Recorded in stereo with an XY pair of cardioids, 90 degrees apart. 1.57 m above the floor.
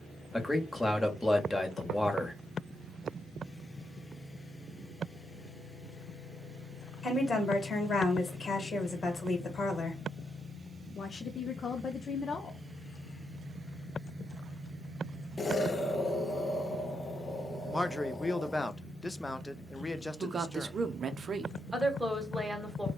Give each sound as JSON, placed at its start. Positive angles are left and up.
{"t": 0.3, "sound": "a man speaking", "azimuth_deg": 15, "distance_m": 1.3}
{"t": 7.0, "sound": "a woman speaking", "azimuth_deg": 35, "distance_m": 1.5}
{"t": 10.9, "sound": "a woman speaking", "azimuth_deg": 50, "distance_m": 0.5}
{"t": 15.4, "sound": "an explosion", "azimuth_deg": 35, "distance_m": 0.7}
{"t": 17.7, "sound": "a man speaking", "azimuth_deg": 15, "distance_m": 0.5}
{"t": 20.2, "sound": "a woman speaking", "azimuth_deg": -50, "distance_m": 0.6}
{"t": 21.7, "sound": "a woman speaking", "azimuth_deg": -5, "distance_m": 1.4}